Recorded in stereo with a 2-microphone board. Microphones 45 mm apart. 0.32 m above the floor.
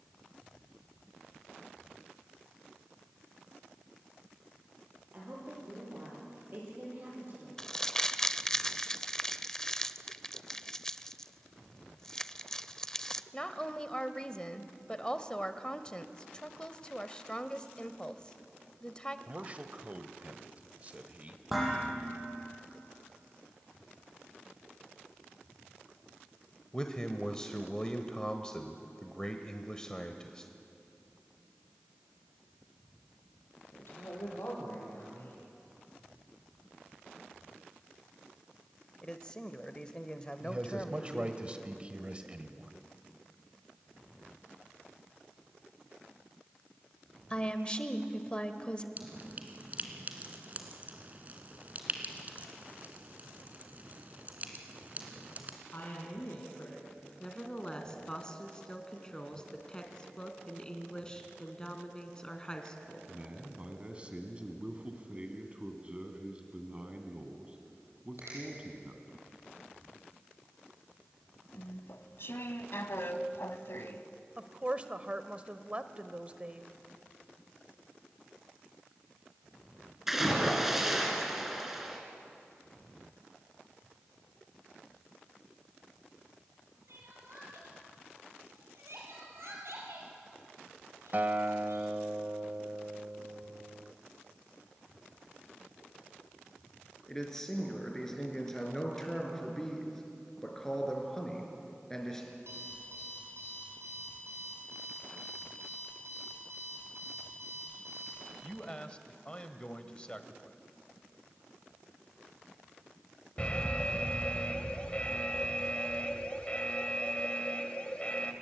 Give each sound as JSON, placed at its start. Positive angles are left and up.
{"t": 5.1, "sound": "a woman speaking", "side_deg": -45, "distance_m": 8.5}
{"t": 7.6, "sound": "crumpling", "side_deg": 15, "distance_m": 0.5}
{"t": 13.3, "sound": "a woman speaking", "side_deg": 20, "distance_m": 1.1}
{"t": 19.3, "sound": "a man speaking", "side_deg": -35, "distance_m": 1.1}
{"t": 21.5, "sound": "dishes clattering", "side_deg": -5, "distance_m": 7.5}
{"t": 26.7, "sound": "a man speaking", "side_deg": 15, "distance_m": 1.3}
{"t": 33.7, "sound": "a man speaking", "side_deg": 60, "distance_m": 8.0}
{"t": 39.0, "sound": "a man speaking", "side_deg": 20, "distance_m": 0.9}
{"t": 40.4, "sound": "a man speaking", "side_deg": -25, "distance_m": 1.7}
{"t": 47.3, "sound": "a woman speaking", "side_deg": 25, "distance_m": 1.2}
{"t": 49.0, "sound": "dripping", "side_deg": -35, "distance_m": 2.0}
{"t": 55.7, "sound": "a woman speaking", "side_deg": 55, "distance_m": 3.5}
{"t": 57.2, "sound": "a woman speaking", "side_deg": 20, "distance_m": 2.5}
{"t": 63.1, "sound": "a man speaking", "side_deg": -25, "distance_m": 2.0}
{"t": 68.2, "sound": "a finger snap", "side_deg": -75, "distance_m": 7.0}
{"t": 71.5, "sound": "chewing", "side_deg": 65, "distance_m": 1.1}
{"t": 74.4, "sound": "a woman speaking", "side_deg": -30, "distance_m": 1.1}
{"t": 80.1, "sound": "a splash", "side_deg": -10, "distance_m": 3.0}
{"t": 86.9, "sound": "crying", "side_deg": -75, "distance_m": 4.5}
{"t": 91.1, "sound": "a guitar", "side_deg": -45, "distance_m": 0.6}
{"t": 97.1, "sound": "a man speaking", "side_deg": 10, "distance_m": 4.5}
{"t": 102.4, "sound": "an alarm clock", "side_deg": -75, "distance_m": 7.0}
{"t": 108.4, "sound": "a man speaking", "side_deg": 25, "distance_m": 1.5}
{"t": 113.4, "sound": "an alarm", "side_deg": 25, "distance_m": 1.7}